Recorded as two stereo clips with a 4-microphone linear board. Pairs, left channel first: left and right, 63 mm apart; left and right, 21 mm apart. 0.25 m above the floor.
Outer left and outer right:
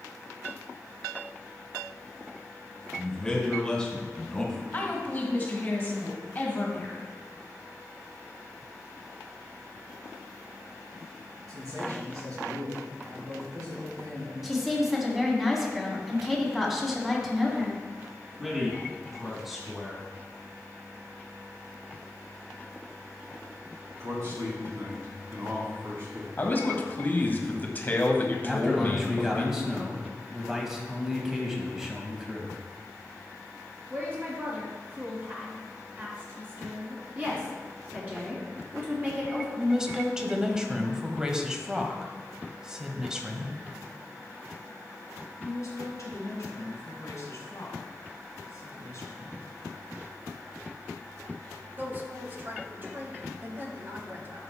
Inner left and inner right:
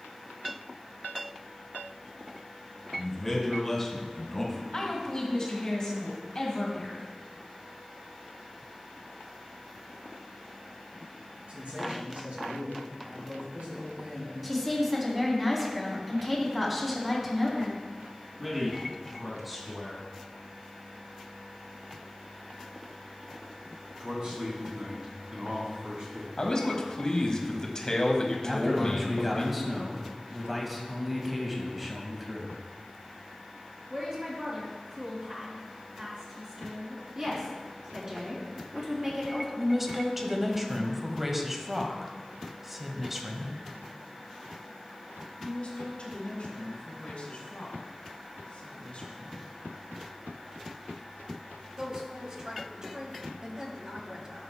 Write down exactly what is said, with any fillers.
You've had your lesson, don't you? I don't believe Mister Harrison will ever marry. She seems such a very nice girl, and Katie thought she should like to know her. Really quite square. Short sleep tonight, and all first day. I was much pleased with the tale that you told After me. After lunch, we got on snow, with ice only occasionally showing through. Where is my brother, Cruel Pat? Asked Mister Yes, said Jerry, which would make it over. You must go to the next room for Grace's frock, said Miss Raymond. You must go to the next room for Grace's frock, said Miss Raymond. Those fools tried to trick, and then the operator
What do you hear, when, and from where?
3.0 s a man speaking: 10° left (ahead or behind), 2 m
4.7 s a woman speaking: 25° left (ahead or behind), 2 m
11.5 s a man speaking: 75° right (ahead or behind), 3.5 m
14.4 s a woman speaking: 5° right (ahead or behind), 2 m
18.4 s a man speaking: 5° right (ahead or behind), 3 m
24.0 s a man speaking: 50° right (ahead or behind), 2.5 m
26.4 s a man speaking: 30° left (ahead or behind), 1.2 m
28.4 s a man speaking: 10° right (ahead or behind), 1.7 m
33.9 s a woman speaking: 35° right (ahead or behind), 3.5 m
37.1 s a woman speaking: 30° right (ahead or behind), 3.5 m
39.6 s a woman speaking: 10° right (ahead or behind), 1.0 m
45.4 s a woman speaking: 55° left (ahead or behind), 2.5 m
51.8 s a woman speaking: 35° right (ahead or behind), 1.3 m